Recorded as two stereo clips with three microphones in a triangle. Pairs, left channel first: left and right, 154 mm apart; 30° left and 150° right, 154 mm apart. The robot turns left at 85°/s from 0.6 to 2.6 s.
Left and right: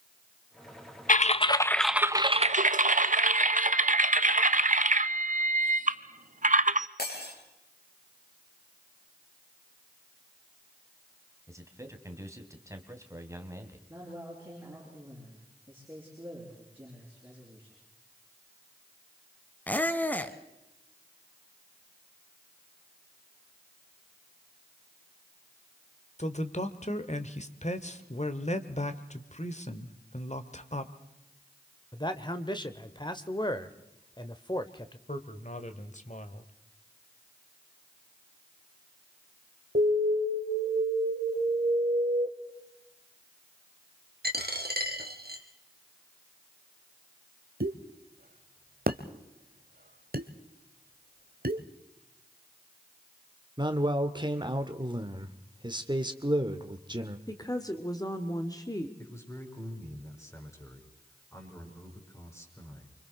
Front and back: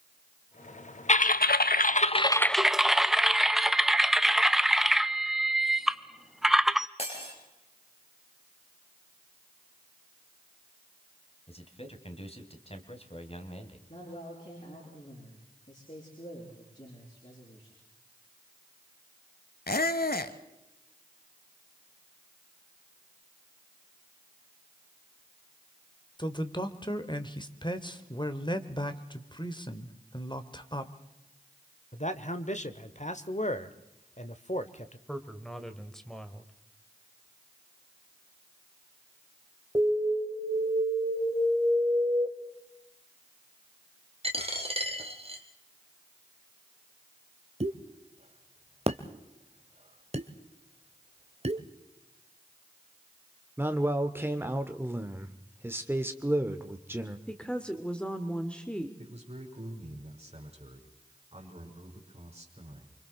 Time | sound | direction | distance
1.1 | typing on a keyboard | 65° left | 0.5 m
7.0 | breaking glass | 80° left | 4.5 m
11.5 | a man speaking | 20° right | 2.5 m
13.9 | a man speaking | 15° right | 7 m
19.7 | a squeak | 10° left | 0.9 m
26.2 | a man speaking | 80° left | 1.3 m
31.9 | a man speaking | 40° left | 1.3 m
35.1 | a man speaking | 115° left | 1.6 m
39.8 | an alarm | 85° right | 2.5 m
44.2 | a dropped coin | 100° right | 1.8 m
47.6 | a pop | 105° right | 1.0 m
53.6 | a man speaking | 90° right | 1.1 m
57.3 | a woman speaking | 105° left | 1.3 m
59.0 | a man speaking | 160° left | 5 m